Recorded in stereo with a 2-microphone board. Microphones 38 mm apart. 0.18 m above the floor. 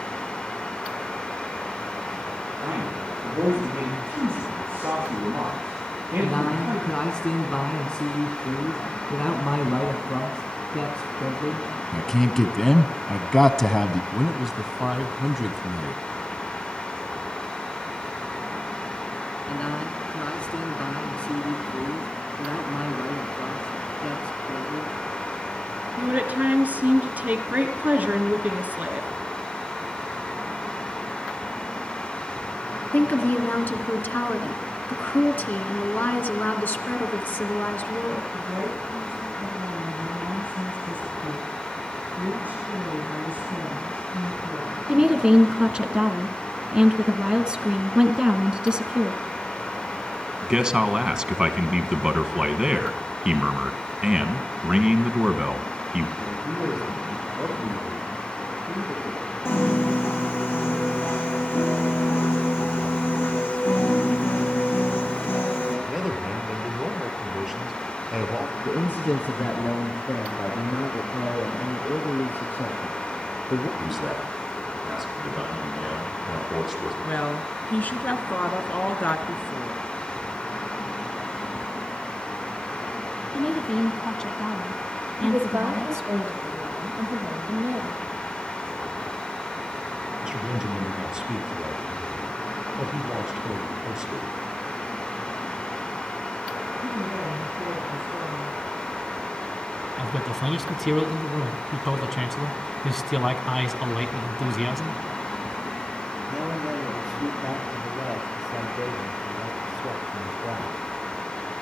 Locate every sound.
2.6 s a man speaking: 65° right (ahead or behind), 9.5 m
6.2 s a man speaking: 30° left (ahead or behind), 1.9 m
11.9 s a man speaking: 10° left (ahead or behind), 1.1 m
14.1 s a man speaking: 10° right (ahead or behind), 1.0 m
19.5 s a man speaking: 30° left (ahead or behind), 2 m
26.0 s a woman speaking: 45° right (ahead or behind), 3 m
32.9 s a woman speaking: 50° left (ahead or behind), 2.5 m
38.3 s a woman speaking: 45° right (ahead or behind), 8.5 m
44.9 s a woman speaking: 25° right (ahead or behind), 1.9 m
50.4 s a man speaking: 20° right (ahead or behind), 1.4 m
56.2 s a man speaking: 10° right (ahead or behind), 7.5 m
59.5 s a piano: 85° left, 8 m
65.9 s a man speaking: 5° right (ahead or behind), 3 m
68.6 s a man speaking: 60° left (ahead or behind), 2.5 m
73.8 s a man speaking: centre (ahead or behind), 7 m
77.0 s a woman speaking: 45° left (ahead or behind), 1.8 m
83.3 s a woman speaking: 20° left (ahead or behind), 1.2 m
85.2 s a woman speaking: 65° right (ahead or behind), 5.5 m
90.2 s a man speaking: 15° right (ahead or behind), 4.5 m
96.8 s a woman speaking: 80° right, 5 m
100.0 s a man speaking: 10° left (ahead or behind), 1.6 m
106.3 s a man speaking: 10° right (ahead or behind), 3.5 m